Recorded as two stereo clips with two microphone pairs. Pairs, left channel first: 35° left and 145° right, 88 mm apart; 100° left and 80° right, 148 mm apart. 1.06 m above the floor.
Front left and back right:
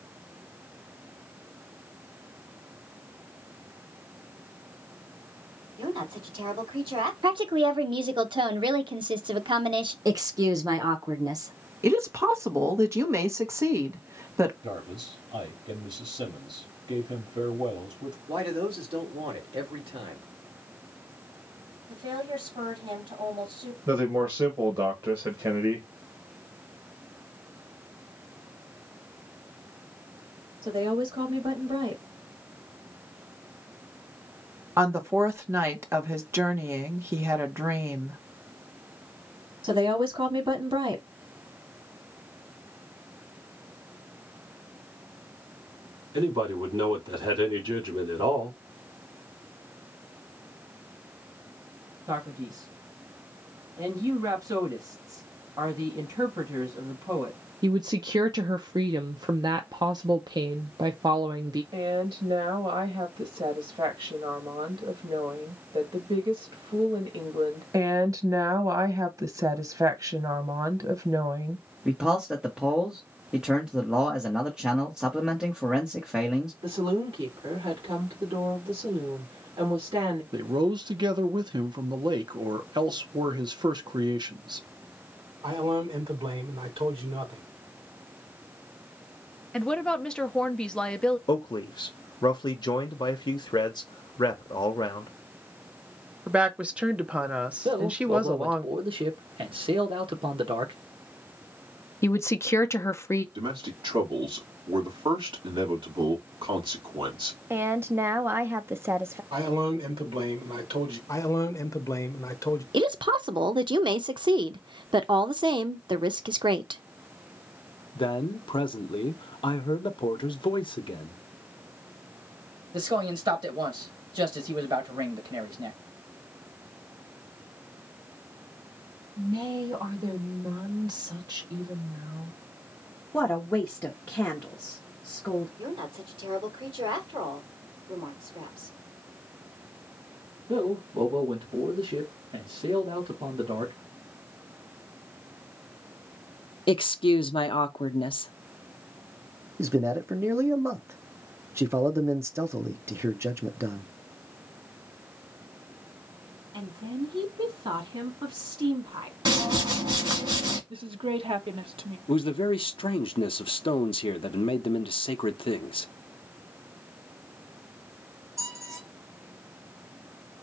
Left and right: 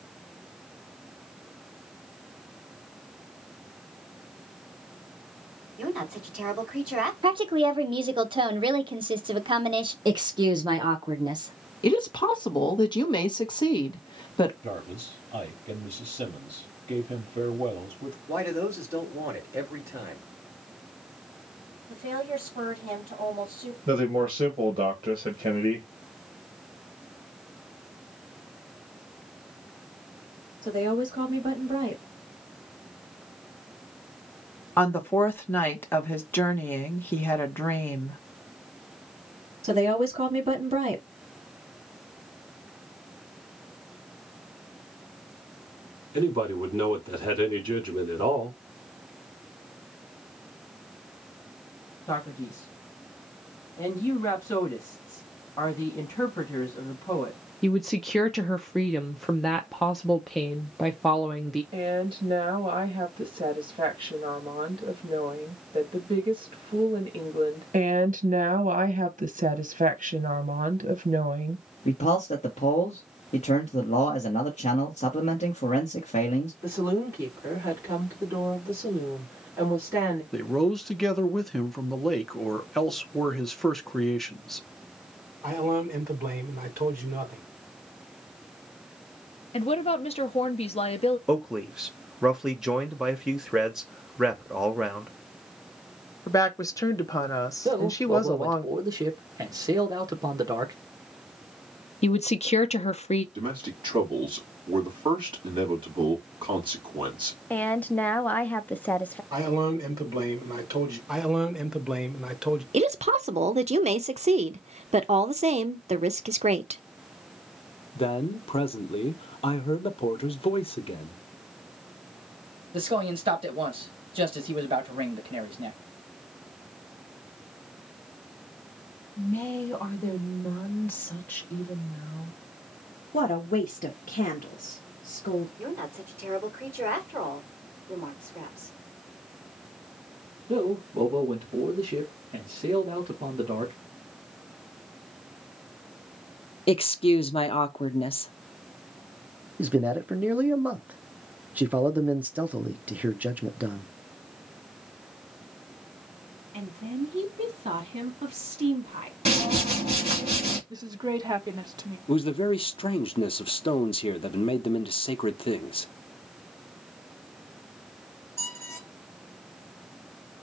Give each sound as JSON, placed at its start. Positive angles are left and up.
{"t": 5.8, "sound": "a woman speaking", "azimuth_deg": -160, "distance_m": 2.0}
{"t": 7.2, "sound": "a woman speaking", "azimuth_deg": -130, "distance_m": 0.7}
{"t": 10.1, "sound": "a woman speaking", "azimuth_deg": -130, "distance_m": 0.9}
{"t": 11.8, "sound": "a woman speaking", "azimuth_deg": 160, "distance_m": 0.9}
{"t": 14.6, "sound": "a man speaking", "azimuth_deg": -125, "distance_m": 3.0}
{"t": 18.3, "sound": "a man speaking", "azimuth_deg": -150, "distance_m": 1.9}
{"t": 21.9, "sound": "a woman speaking", "azimuth_deg": -130, "distance_m": 2.0}
{"t": 23.9, "sound": "a man speaking", "azimuth_deg": -125, "distance_m": 1.2}
{"t": 30.6, "sound": "a woman speaking", "azimuth_deg": -135, "distance_m": 2.0}
{"t": 34.8, "sound": "a woman speaking", "azimuth_deg": 170, "distance_m": 0.9}
{"t": 39.6, "sound": "a woman speaking", "azimuth_deg": -125, "distance_m": 1.7}
{"t": 46.1, "sound": "a man speaking", "azimuth_deg": -135, "distance_m": 3.0}
{"t": 52.1, "sound": "a man speaking", "azimuth_deg": 175, "distance_m": 1.7}
{"t": 57.6, "sound": "a woman speaking", "azimuth_deg": -170, "distance_m": 0.5}
{"t": 61.7, "sound": "a woman speaking", "azimuth_deg": -130, "distance_m": 1.7}
{"t": 67.7, "sound": "a woman speaking", "azimuth_deg": -100, "distance_m": 0.8}
{"t": 71.8, "sound": "a man speaking", "azimuth_deg": 135, "distance_m": 1.0}
{"t": 76.6, "sound": "a woman speaking", "azimuth_deg": -150, "distance_m": 2.0}
{"t": 80.3, "sound": "a man speaking", "azimuth_deg": -170, "distance_m": 0.8}
{"t": 85.4, "sound": "a man speaking", "azimuth_deg": -155, "distance_m": 3.0}
{"t": 89.5, "sound": "a woman speaking", "azimuth_deg": 115, "distance_m": 0.6}
{"t": 91.3, "sound": "a man speaking", "azimuth_deg": 10, "distance_m": 0.6}
{"t": 96.3, "sound": "a woman speaking", "azimuth_deg": 150, "distance_m": 0.6}
{"t": 97.7, "sound": "a man speaking", "azimuth_deg": -145, "distance_m": 1.1}
{"t": 102.0, "sound": "a woman speaking", "azimuth_deg": 85, "distance_m": 0.5}
{"t": 103.3, "sound": "a man speaking", "azimuth_deg": -135, "distance_m": 2.5}
{"t": 107.5, "sound": "a woman speaking", "azimuth_deg": 175, "distance_m": 0.6}
{"t": 109.3, "sound": "a man speaking", "azimuth_deg": -145, "distance_m": 2.0}
{"t": 111.1, "sound": "a man speaking", "azimuth_deg": 5, "distance_m": 0.7}
{"t": 112.7, "sound": "a woman speaking", "azimuth_deg": -120, "distance_m": 0.5}
{"t": 118.0, "sound": "a man speaking", "azimuth_deg": 55, "distance_m": 0.7}
{"t": 122.7, "sound": "a man speaking", "azimuth_deg": -125, "distance_m": 1.4}
{"t": 129.2, "sound": "a woman speaking", "azimuth_deg": 180, "distance_m": 1.5}
{"t": 133.1, "sound": "a woman speaking", "azimuth_deg": 105, "distance_m": 0.9}
{"t": 135.6, "sound": "a woman speaking", "azimuth_deg": -155, "distance_m": 2.5}
{"t": 140.5, "sound": "a man speaking", "azimuth_deg": -130, "distance_m": 2.0}
{"t": 146.7, "sound": "a woman speaking", "azimuth_deg": 55, "distance_m": 0.6}
{"t": 149.6, "sound": "a man speaking", "azimuth_deg": -150, "distance_m": 0.5}
{"t": 156.5, "sound": "a woman speaking", "azimuth_deg": -125, "distance_m": 1.9}
{"t": 159.2, "sound": "a whoosh", "azimuth_deg": -120, "distance_m": 1.9}
{"t": 160.7, "sound": "a woman speaking", "azimuth_deg": -140, "distance_m": 0.6}
{"t": 162.1, "sound": "a man speaking", "azimuth_deg": 50, "distance_m": 0.5}
{"t": 168.4, "sound": "a squeak", "azimuth_deg": 170, "distance_m": 1.2}